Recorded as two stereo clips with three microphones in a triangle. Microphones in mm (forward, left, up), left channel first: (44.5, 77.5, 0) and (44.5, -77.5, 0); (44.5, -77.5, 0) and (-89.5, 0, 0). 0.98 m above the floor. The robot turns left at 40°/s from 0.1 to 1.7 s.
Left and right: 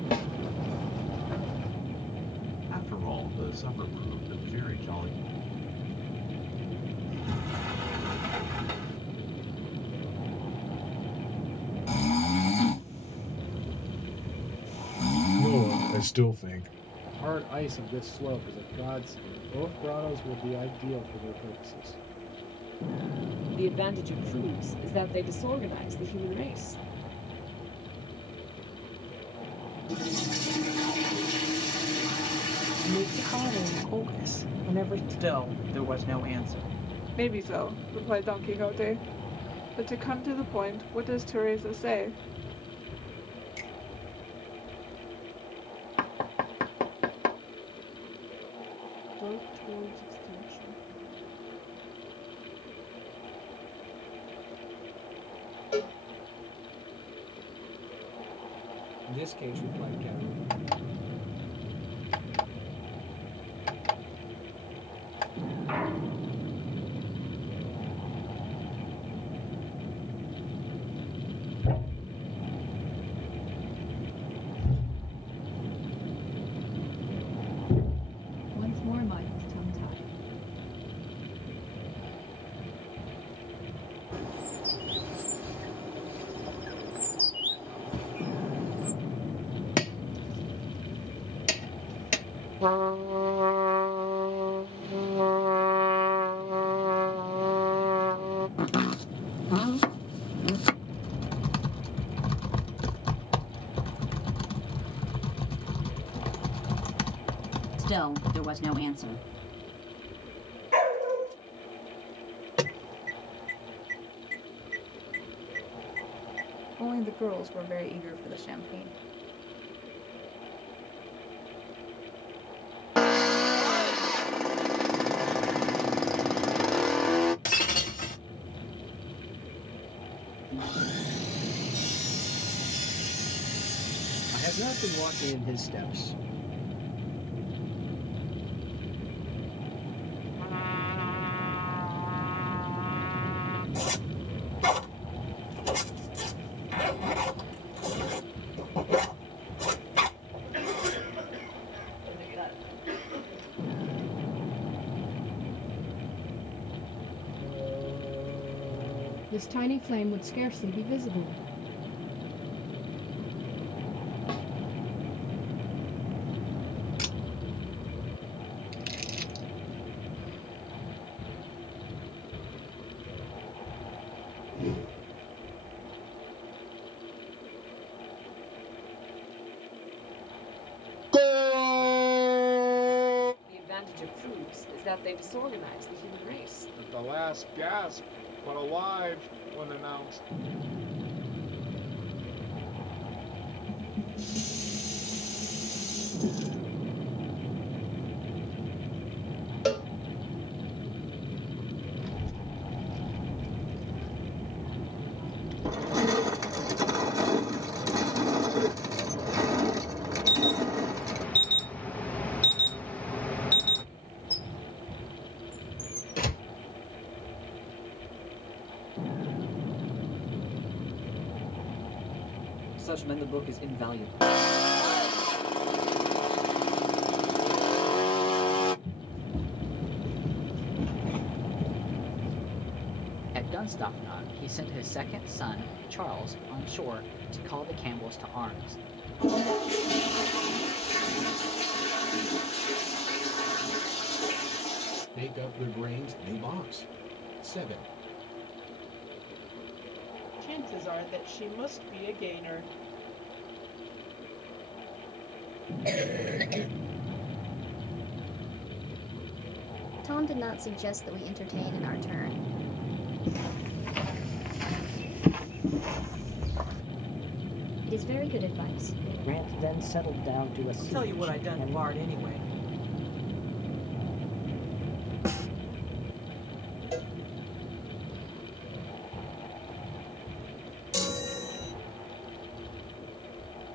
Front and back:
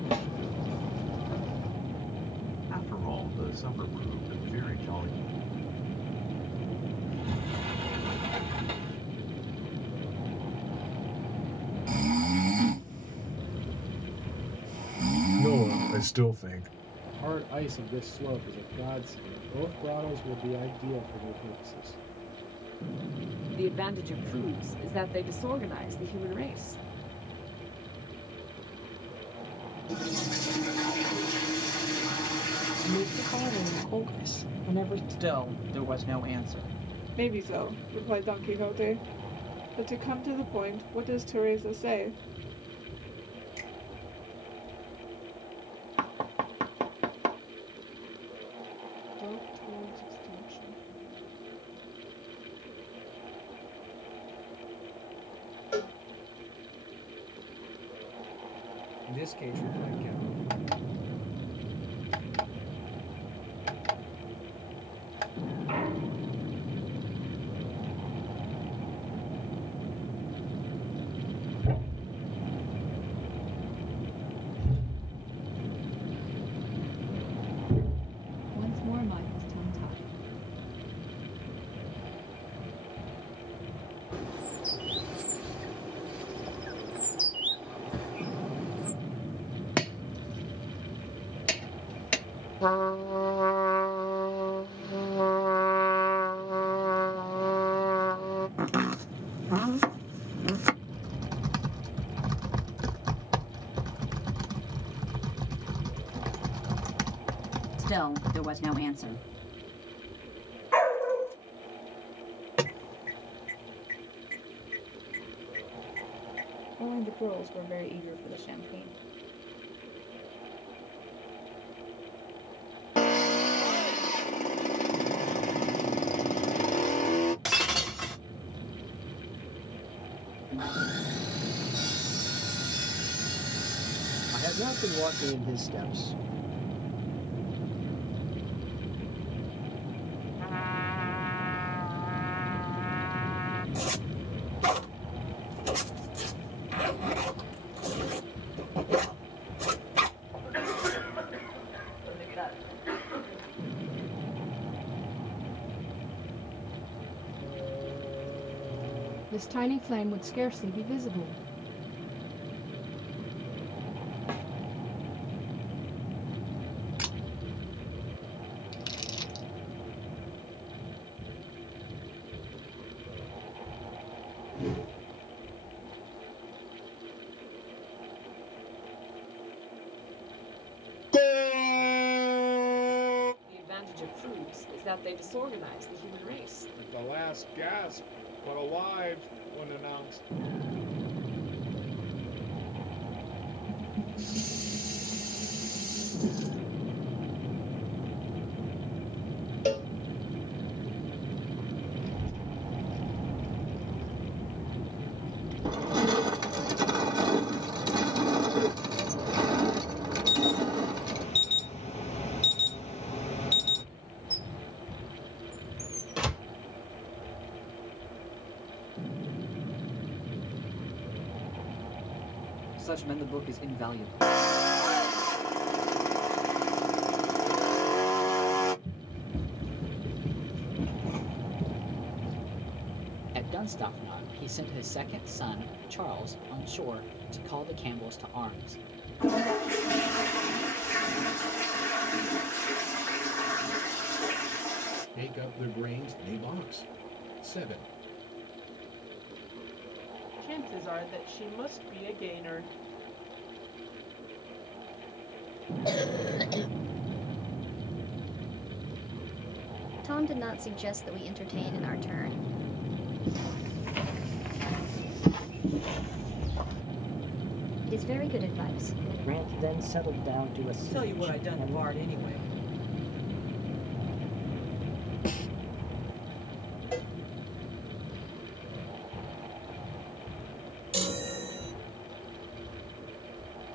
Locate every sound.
0.1 s a snare drum: 115° left, 1.4 m; by 0.3 s 105° left, 1.4 m
2.7 s a man speaking: 40° left, 1.8 m
7.1 s a sliding door: 160° right, 1.0 m
11.9 s snoring: 130° left, 0.5 m
15.4 s a man speaking: 85° left, 1.4 m
17.1 s a man speaking: 175° right, 0.7 m
23.5 s a woman speaking: 75° left, 1.1 m
29.9 s a toilet flushing: 35° left, 1.9 m
32.8 s a woman speaking: 25° right, 0.8 m
35.1 s a woman speaking: 155° right, 1.0 m
37.2 s a woman speaking: 175° left, 1.0 m
43.6 s a finger snap: 35° left, 1.8 m
46.0 s knocking: 115° left, 0.7 m
49.2 s a woman speaking: 25° left, 1.1 m
55.7 s a cowbell: 40° left, 1.8 m
59.1 s a man speaking: 40° right, 0.8 m
60.5 s an alarm clock: 120° left, 1.6 m
65.7 s a clunk: 170° right, 0.5 m
71.6 s a thud: 120° left, 1.7 m
78.5 s a woman speaking: 115° left, 1.9 m
84.1 s a bird: 145° right, 0.7 m
87.9 s a thud: 35° left, 1.9 m
89.8 s chopping: 50° left, 1.1 m
92.6 s a trumpet: 75° right, 0.7 m
98.6 s chopping: 90° left, 0.5 m
100.8 s typing on a keyboard: 105° left, 0.6 m
107.8 s a woman speaking: 35° left, 2.0 m
110.7 s a dog barking: 105° right, 0.6 m
112.6 s an alarm: 140° right, 0.8 m
116.8 s a woman speaking: straight ahead, 0.8 m
123.0 s a drill: 5° left, 0.8 m
127.5 s breaking glass: 60° left, 1.0 m
130.5 s sawing: 100° left, 1.2 m
134.3 s a man speaking: 90° left, 0.8 m
140.4 s a trumpet: 40° left, 1.7 m
143.8 s a zipper: 120° left, 1.6 m
150.3 s a cough: 105° right, 0.7 m
157.3 s singing: 10° left, 1.2 m
159.3 s a woman speaking: 60° left, 0.6 m
164.3 s a snare drum: 85° left, 0.6 m
167.0 s a camera shutter: 70° left, 1.5 m
168.7 s crumpling: 95° right, 0.5 m
174.5 s a whoosh: 60° left, 1.2 m
181.1 s a shout: 35° right, 0.5 m
183.4 s a woman speaking: 110° left, 1.4 m
186.8 s a woman speaking: 25° right, 0.8 m
193.7 s dishes clattering: 130° left, 1.1 m
199.7 s a cowbell: straight ahead, 0.9 m
202.0 s a child speaking: 175° right, 1.0 m
205.7 s crushing: 150° right, 0.6 m
210.3 s an alarm: 10° left, 0.5 m
214.3 s a squeak: 15° left, 0.9 m
216.2 s a door slam: 65° left, 0.8 m
222.8 s a man speaking: 35° left, 1.4 m
224.2 s a drill: 35° left, 0.7 m
228.8 s running footsteps: 160° right, 1.4 m; by 232.4 s 20° left, 1.6 m
233.3 s a man speaking: 170° right, 0.8 m
239.2 s a toilet flushing: 45° left, 1.0 m
245.2 s a man speaking: 40° right, 1.4 m
250.4 s a woman speaking: 45° left, 1.4 m
255.8 s a cough: 90° right, 0.6 m
260.0 s a woman speaking: 50° left, 0.6 m
263.3 s footsteps: 145° left, 1.1 m; by 266.8 s 30° right, 1.6 m
267.9 s a woman speaking: 55° left, 1.5 m
269.2 s a man speaking: 120° left, 0.6 m
270.8 s a man speaking: 15° right, 1.3 m
275.2 s a snare drum: 20° right, 0.6 m
276.9 s a cowbell: 45° left, 1.7 m
280.9 s a chime: 155° right, 0.7 m